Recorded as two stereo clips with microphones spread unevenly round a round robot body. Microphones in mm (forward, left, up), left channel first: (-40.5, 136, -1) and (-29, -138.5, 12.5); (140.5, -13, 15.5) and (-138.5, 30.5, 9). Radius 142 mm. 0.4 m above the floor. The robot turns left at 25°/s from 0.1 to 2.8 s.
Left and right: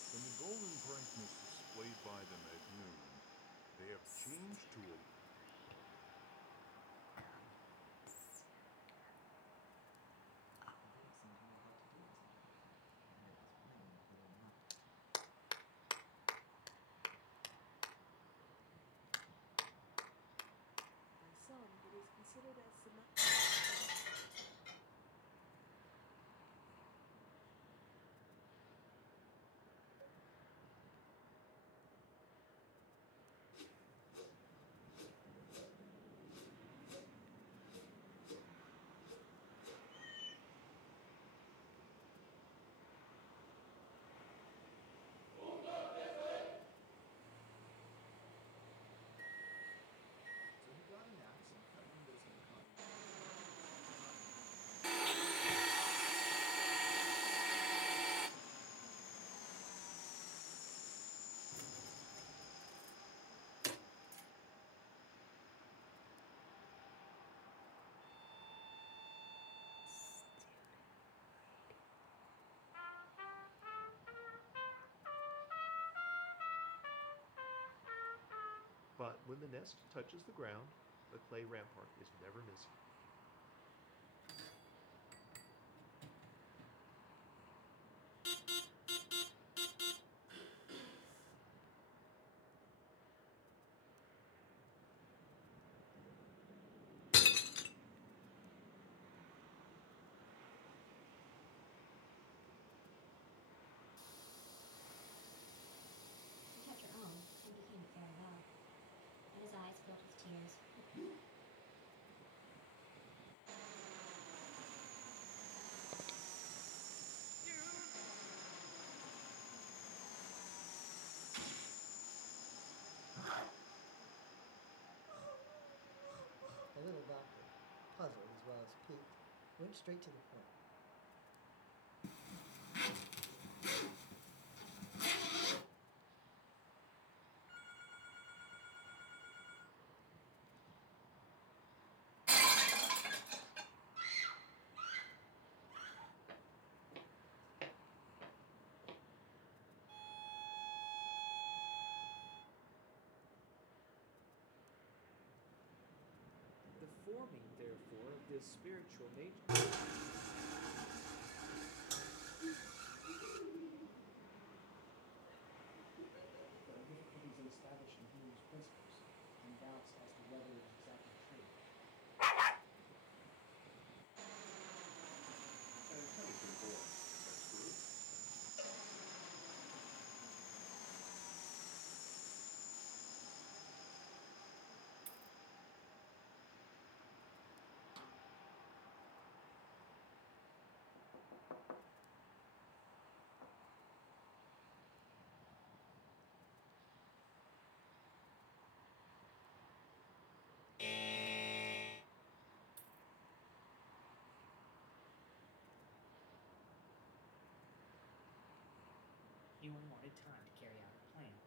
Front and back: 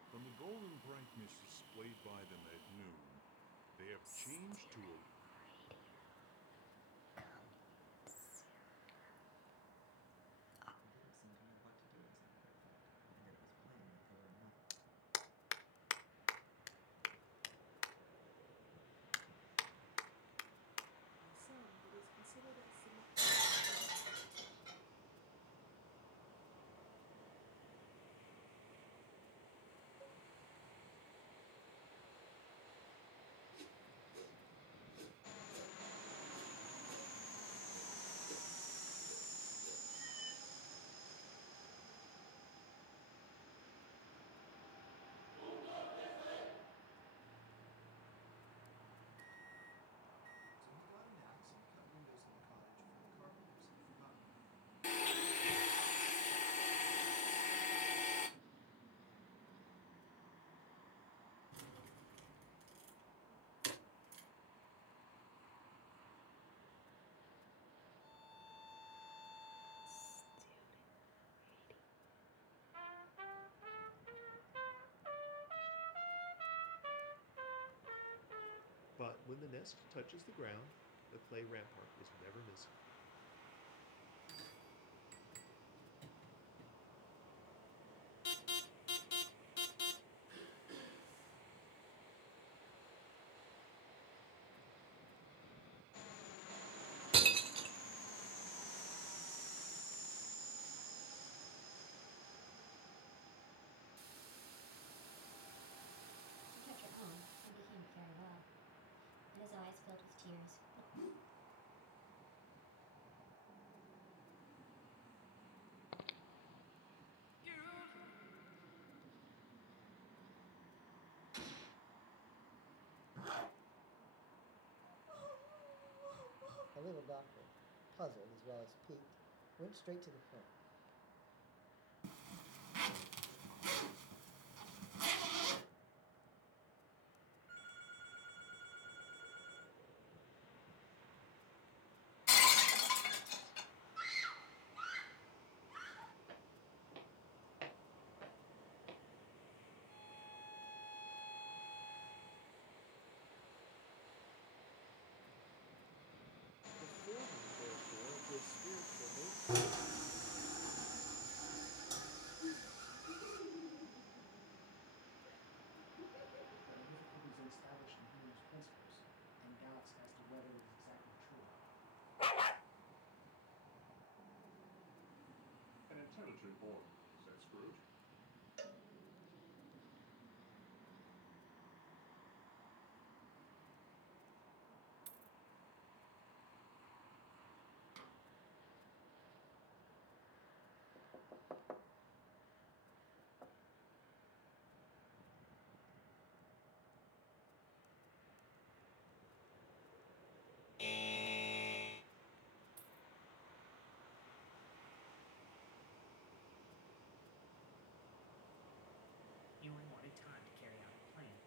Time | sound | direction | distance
0.1 | a man speaking | 135° right | 0.8 m
4.0 | whispering | 85° left | 2 m
10.8 | a man speaking | 125° left | 2.5 m
14.7 | a clap | 25° left | 0.9 m
21.2 | a woman speaking | 175° right | 1.5 m
23.2 | breaking glass | 95° left | 4 m
30.0 | a cowbell | 95° right | 0.8 m
33.5 | a whoosh | 115° left | 3 m
39.9 | a cat meowing | 80° left | 4.5 m
45.3 | a shout | 145° right | 9 m
47.2 | a microwave | 165° right | 3 m
50.6 | a man speaking | 170° right | 4.5 m
54.8 | a blender | 5° left | 1.4 m
61.5 | keys jangling | 165° right | 3.5 m
68.0 | a violin | 15° right | 1.7 m
69.9 | whispering | 50° left | 1.3 m
72.7 | a trumpet | 105° left | 1.8 m
79.0 | a man speaking | straight ahead | 0.8 m
84.1 | a bell | 135° right | 1.3 m
88.2 | an alarm | 45° left | 5 m
90.3 | throat clearing | 135° right | 5 m
97.1 | breaking glass | 110° left | 0.6 m
104.0 | frying | 155° left | 1.4 m
106.5 | a woman speaking | 135° right | 8.5 m
110.9 | a whoosh | 15° left | 2.5 m
115.9 | breathing | 15° right | 0.6 m
117.4 | singing | 30° right | 0.8 m
121.3 | an explosion | 110° right | 1.8 m
123.2 | a zipper | 115° right | 3.5 m
124.8 | crying | 115° right | 2.5 m
126.8 | a man speaking | 115° right | 1.4 m
132.0 | a zipper | 145° left | 1.5 m
137.5 | a phone ringing | 140° right | 7 m
142.3 | breaking glass | straight ahead | 1.4 m
144.0 | a scream | 105° right | 1.2 m
146.3 | footsteps | 145° right | 7.5 m
149.9 | a violin | 95° right | 0.9 m
156.8 | a man speaking | 65° right | 0.9 m
159.5 | a drill | 115° right | 2.5 m
162.4 | laughter | 55° left | 3 m
166.7 | a man speaking | 25° left | 2.5 m
172.2 | a dog barking | 65° left | 0.5 m
175.9 | a man speaking | 155° right | 8.5 m
178.6 | a cowbell | 115° left | 0.9 m
185.1 | a dropped coin | 135° right | 1.0 m
188.0 | a snare drum | 160° right | 2.5 m
190.9 | knocking | 80° left | 1.7 m
200.8 | a buzzer | 50° left | 0.7 m
202.8 | a dropped coin | 125° right | 4.5 m
209.6 | a man speaking | 30° left | 3 m